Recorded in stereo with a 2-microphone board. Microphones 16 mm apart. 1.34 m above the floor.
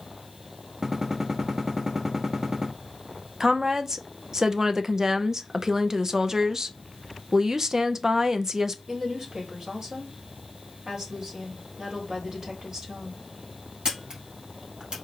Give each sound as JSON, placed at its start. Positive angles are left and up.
{"t": 0.8, "sound": "a gunshot", "side_deg": -40, "distance_m": 1.1}
{"t": 3.4, "sound": "a woman speaking", "side_deg": -35, "distance_m": 0.5}
{"t": 8.9, "sound": "a woman speaking", "side_deg": -45, "distance_m": 3.0}
{"t": 13.8, "sound": "a camera shutter", "side_deg": -65, "distance_m": 3.0}